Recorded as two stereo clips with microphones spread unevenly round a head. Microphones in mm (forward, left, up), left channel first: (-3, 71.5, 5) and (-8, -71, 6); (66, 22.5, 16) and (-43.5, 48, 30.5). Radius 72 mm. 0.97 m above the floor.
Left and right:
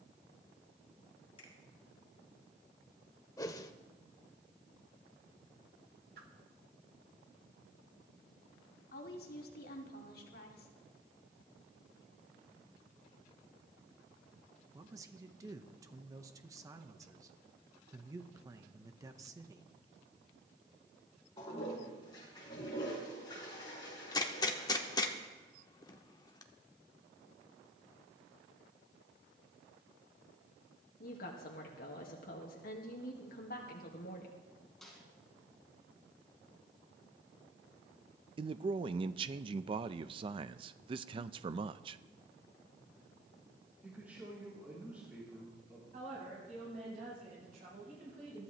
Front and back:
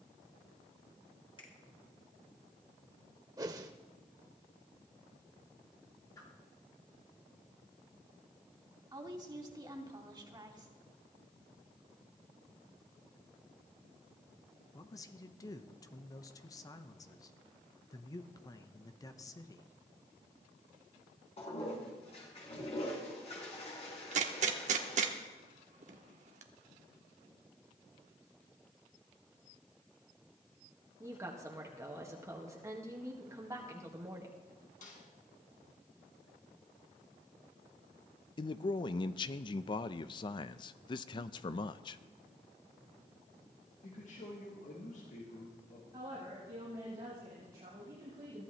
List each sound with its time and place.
1.4 s a finger snap: 30° left, 5.5 m
3.4 s a whoosh: 140° left, 0.8 m
6.2 s a whoosh: 75° right, 2 m
8.9 s a woman speaking: 110° left, 2.5 m
14.7 s a man speaking: 35° right, 0.9 m
21.4 s a toilet flushing: 25° left, 4.5 m
24.1 s a gunshot: 150° left, 1.1 m
31.0 s a woman speaking: 100° left, 1.6 m
34.8 s a snare drum: straight ahead, 4 m
38.4 s a man speaking: 45° right, 0.5 m
43.8 s a man speaking: 15° right, 3 m
45.9 s a woman speaking: 125° right, 7 m